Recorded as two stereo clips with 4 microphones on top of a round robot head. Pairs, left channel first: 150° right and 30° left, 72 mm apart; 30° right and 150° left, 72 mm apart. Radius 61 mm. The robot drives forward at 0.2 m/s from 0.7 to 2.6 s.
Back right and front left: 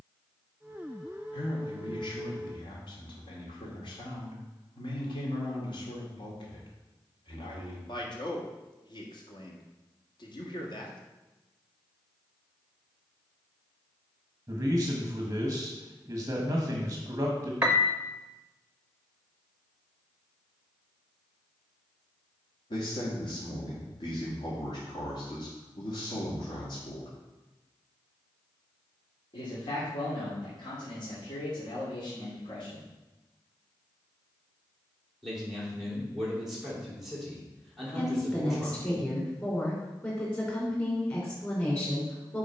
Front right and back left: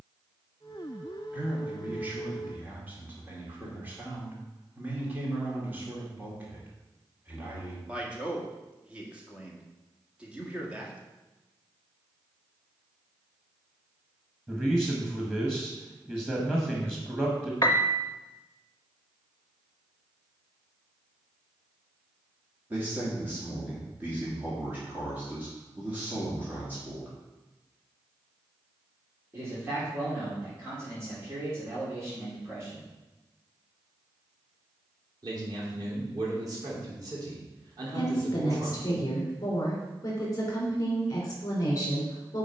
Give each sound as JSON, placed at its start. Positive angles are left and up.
{"t": 1.3, "sound": "a man speaking", "azimuth_deg": -145, "distance_m": 2.0}
{"t": 7.9, "sound": "a man speaking", "azimuth_deg": -140, "distance_m": 1.7}
{"t": 14.5, "sound": "a man speaking", "azimuth_deg": 85, "distance_m": 1.6}
{"t": 17.6, "sound": "a piano", "azimuth_deg": -30, "distance_m": 0.6}
{"t": 22.7, "sound": "a man speaking", "azimuth_deg": -150, "distance_m": 2.0}
{"t": 29.3, "sound": "a man speaking", "azimuth_deg": -155, "distance_m": 2.5}
{"t": 35.2, "sound": "a man speaking", "azimuth_deg": 120, "distance_m": 3.0}
{"t": 38.0, "sound": "a woman speaking", "azimuth_deg": -85, "distance_m": 2.5}